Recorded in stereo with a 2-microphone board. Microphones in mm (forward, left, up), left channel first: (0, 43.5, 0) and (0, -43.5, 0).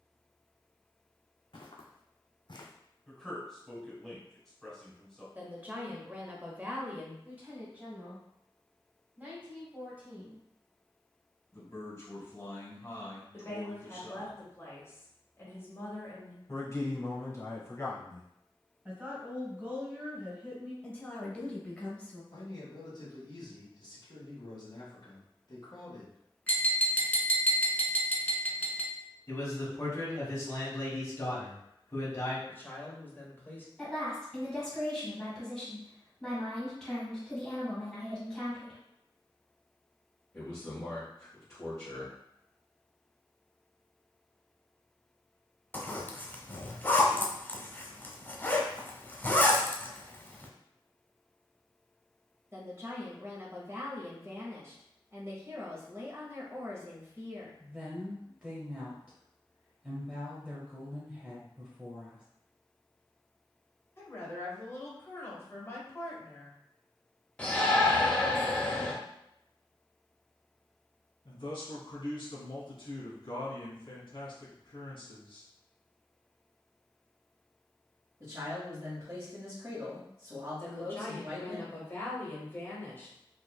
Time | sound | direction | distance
1.5 | footsteps | 75° left (ahead or behind) | 1.3 m
3.1 | a man speaking | 5° left (ahead or behind) | 1.4 m
5.3 | a woman speaking | 20° right (ahead or behind) | 0.8 m
7.2 | a woman speaking | 20° right (ahead or behind) | 1.8 m
11.5 | a man speaking | 30° left (ahead or behind) | 2 m
13.3 | a woman speaking | 30° left (ahead or behind) | 1.6 m
16.5 | a man speaking | 35° left (ahead or behind) | 1.3 m
18.9 | a woman speaking | 20° right (ahead or behind) | 1.8 m
20.8 | a woman speaking | 15° left (ahead or behind) | 1.1 m
22.3 | a man speaking | 55° left (ahead or behind) | 1.8 m
26.5 | tapping | 20° left (ahead or behind) | 0.9 m
29.3 | a man speaking | 35° left (ahead or behind) | 1.9 m
32.5 | a man speaking | 20° left (ahead or behind) | 1.0 m
33.8 | a woman speaking | 10° left (ahead or behind) | 1.9 m
40.3 | a man speaking | 35° left (ahead or behind) | 1.7 m
45.7 | a zipper | 20° left (ahead or behind) | 0.8 m
52.5 | a woman speaking | 30° right (ahead or behind) | 1.3 m
57.6 | a woman speaking | 15° right (ahead or behind) | 1.1 m
64.0 | a woman speaking | 30° left (ahead or behind) | 1.2 m
67.4 | a shout | 10° left (ahead or behind) | 0.9 m
71.2 | a man speaking | 65° left (ahead or behind) | 2 m
78.2 | a man speaking | 35° right (ahead or behind) | 1.8 m
80.6 | a woman speaking | 25° left (ahead or behind) | 1.2 m